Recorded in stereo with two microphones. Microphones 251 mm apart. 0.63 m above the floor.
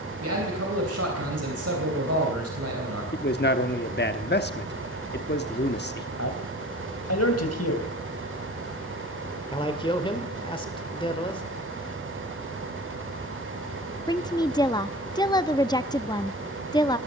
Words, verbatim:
He had a couple of shotguns and several revolvers to my own arm. It was not only a bad investment, it was lunacy. I, I learned it here. Shall I kill him? Asked Daedalus. Bring to me Dilla, Dilla the rejected one. Dilla,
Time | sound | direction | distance
0.2 | a man speaking | 70° right (ahead or behind) | 3.5 m
3.1 | a man speaking | 45° left (ahead or behind) | 1.0 m
6.2 | a man speaking | 75° left (ahead or behind) | 3 m
9.5 | a man speaking | 20° left (ahead or behind) | 1.9 m
14.1 | a woman speaking | 15° left (ahead or behind) | 0.5 m